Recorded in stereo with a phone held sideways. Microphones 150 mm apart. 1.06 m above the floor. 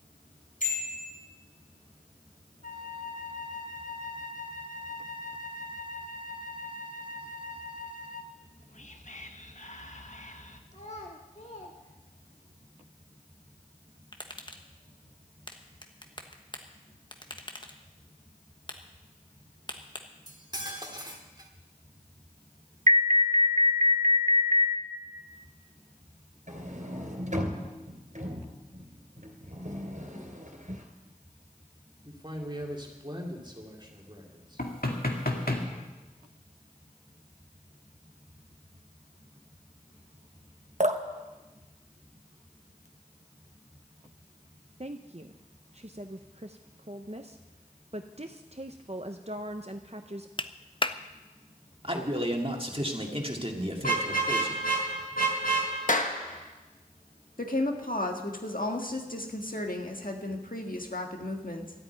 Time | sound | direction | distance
0.6 | a bicycle bell | 65° left (ahead or behind) | 6.5 m
2.6 | a flute | 65° left (ahead or behind) | 1.1 m
8.3 | whispering | 55° left (ahead or behind) | 1.1 m
10.7 | a child speaking | 45° left (ahead or behind) | 1.3 m
14.1 | tapping | 30° left (ahead or behind) | 1.2 m
20.3 | cutlery clinking | 30° right (ahead or behind) | 1.8 m
22.9 | an alarm | 50° right (ahead or behind) | 0.9 m
26.5 | a sliding door | 55° right (ahead or behind) | 2.5 m
32.0 | a man speaking | 30° right (ahead or behind) | 2.5 m
34.6 | knocking | 85° left | 2 m
40.8 | dripping | 50° right (ahead or behind) | 1.0 m
44.8 | a woman speaking | 45° right (ahead or behind) | 0.6 m
50.4 | a clap | 35° left (ahead or behind) | 0.5 m
51.8 | a man speaking | 40° right (ahead or behind) | 1.9 m
53.8 | a car horn | 70° left (ahead or behind) | 7 m
55.9 | a clap | 60° left (ahead or behind) | 1.2 m
57.4 | a woman speaking | 70° left (ahead or behind) | 1.7 m